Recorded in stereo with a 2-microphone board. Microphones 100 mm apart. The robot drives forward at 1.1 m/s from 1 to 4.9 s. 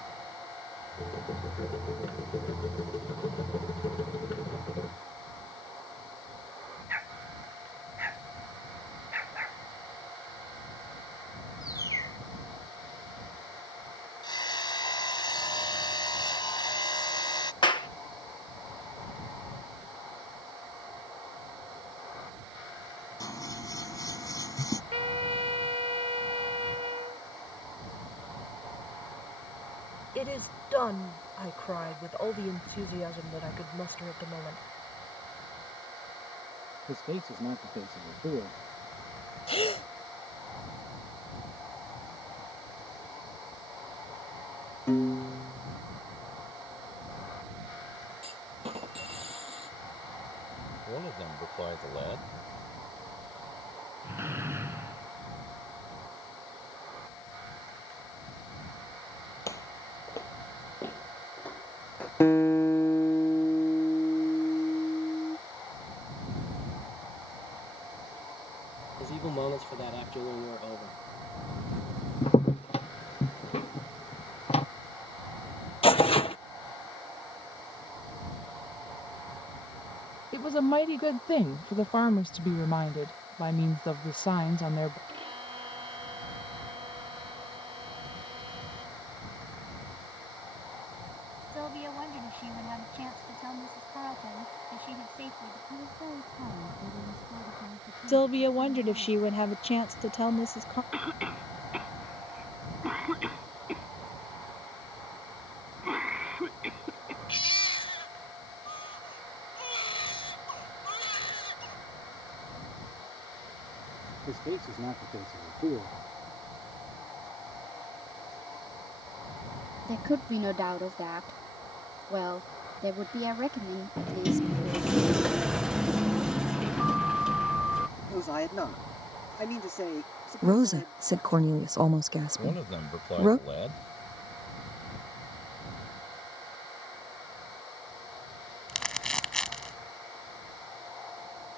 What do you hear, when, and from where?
6.9 s a dog barking: 20° right (ahead or behind)
11.6 s a bird: 35° left (ahead or behind)
14.2 s hammering: 45° left (ahead or behind)
17.6 s a clap: 50° left (ahead or behind)
23.2 s scissors: 35° left (ahead or behind)
24.9 s a trumpet: 70° right (ahead or behind)
30.1 s a woman speaking: 15° left (ahead or behind)
36.9 s a man speaking: 80° right
39.5 s a gasp: 75° left (ahead or behind)
44.9 s a piano: 25° left (ahead or behind)
48.2 s a clunk: 75° right (ahead or behind)
50.9 s a man speaking: 70° left (ahead or behind)
54.0 s a door slam: 25° right (ahead or behind)
59.5 s footsteps: 30° left (ahead or behind); by 62.1 s 10° left (ahead or behind)
62.2 s a guitar: 25° left (ahead or behind)
69.0 s a man speaking: 85° left
72.2 s a crack: 85° left
75.8 s tearing paper: 65° left (ahead or behind)
80.3 s a woman speaking: 50° left (ahead or behind)
85.1 s a violin: 70° right (ahead or behind)
91.5 s a woman speaking: 15° right (ahead or behind)
95.7 s a woman speaking: 40° right (ahead or behind)
98.1 s a woman speaking: 85° left
100.9 s a cough: 10° right (ahead or behind)
107.3 s a baby crying: 60° left (ahead or behind)
114.3 s a man speaking: 45° right (ahead or behind)
119.8 s a woman speaking: 40° right (ahead or behind)
124.0 s a sliding door: 10° right (ahead or behind)
128.0 s a man speaking: 25° left (ahead or behind)
130.4 s a woman speaking: 40° right (ahead or behind)
132.4 s a man speaking: 80° left
138.7 s crumpling: 5° left (ahead or behind)